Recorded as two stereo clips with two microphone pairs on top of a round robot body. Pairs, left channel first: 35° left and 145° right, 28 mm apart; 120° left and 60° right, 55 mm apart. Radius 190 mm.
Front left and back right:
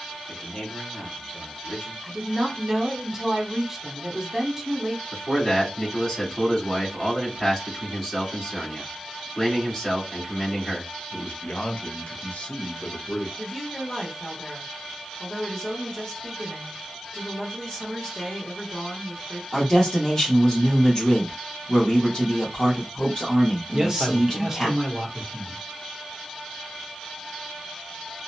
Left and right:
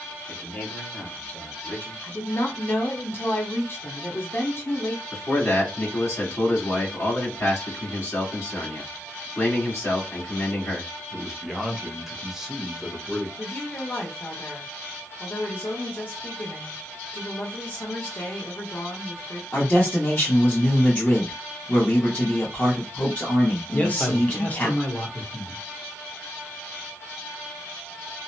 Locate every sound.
0.3 s a man speaking: 75° left, 1.4 m
2.0 s a woman speaking: 145° left, 1.2 m
5.1 s a man speaking: 110° left, 2.0 m
11.1 s a man speaking: 15° left, 0.9 m
13.4 s a woman speaking: 85° left, 1.2 m
19.5 s a man speaking: 100° left, 1.3 m
23.7 s a man speaking: 160° left, 1.2 m